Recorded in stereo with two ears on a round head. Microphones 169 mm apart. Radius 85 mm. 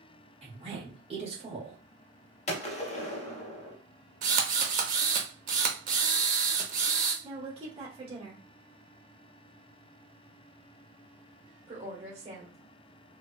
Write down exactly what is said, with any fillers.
And when it is full, no, we'll keep that for dinner. Per order of Santa.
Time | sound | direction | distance
0.4 | a woman speaking | 35° right (ahead or behind) | 1.3 m
2.5 | a gunshot | 40° left (ahead or behind) | 0.6 m
4.2 | a drill | 40° right (ahead or behind) | 0.6 m
7.2 | a woman speaking | 30° right (ahead or behind) | 1.1 m
11.7 | a woman speaking | 35° right (ahead or behind) | 1.3 m